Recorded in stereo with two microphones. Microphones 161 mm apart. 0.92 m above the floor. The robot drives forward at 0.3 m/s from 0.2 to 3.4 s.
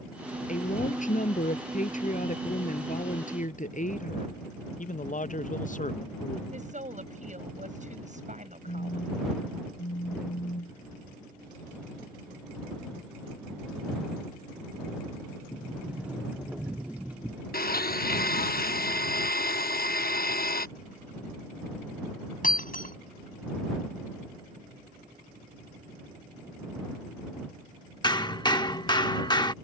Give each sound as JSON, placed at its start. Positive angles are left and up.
{"t": 0.5, "sound": "a woman speaking", "side_deg": 50}
{"t": 4.8, "sound": "a man speaking", "side_deg": 55}
{"t": 6.5, "sound": "a woman speaking", "side_deg": -50}
{"t": 8.7, "sound": "a phone buzzing", "side_deg": 85}
{"t": 15.5, "sound": "a sliding door", "side_deg": -10}
{"t": 17.5, "sound": "a blender", "side_deg": 70}
{"t": 22.4, "sound": "breaking glass", "side_deg": 60}
{"t": 28.0, "sound": "hammering", "side_deg": 25}